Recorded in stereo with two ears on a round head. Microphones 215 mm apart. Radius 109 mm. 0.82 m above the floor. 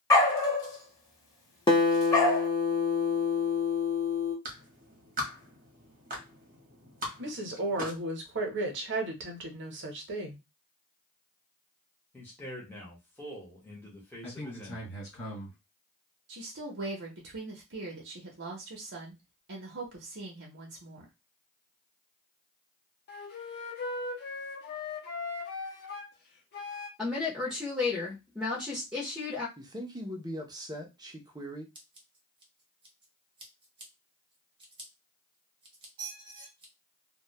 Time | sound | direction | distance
0.1 | a dog barking | 15° left (ahead or behind) | 1.0 m
1.7 | a guitar | 20° left (ahead or behind) | 0.8 m
4.5 | a clap | 35° right (ahead or behind) | 0.9 m
7.2 | a woman speaking | 50° right (ahead or behind) | 0.8 m
12.1 | a man speaking | 10° left (ahead or behind) | 1.0 m
14.2 | a man speaking | 50° left (ahead or behind) | 1.6 m
16.3 | a woman speaking | 50° right (ahead or behind) | 0.7 m
23.1 | a flute | 45° left (ahead or behind) | 0.7 m
27.0 | a woman speaking | centre (ahead or behind) | 0.7 m
29.6 | a man speaking | 15° right (ahead or behind) | 0.5 m
31.8 | scissors | 20° right (ahead or behind) | 0.9 m
36.0 | a squeak | 20° right (ahead or behind) | 0.7 m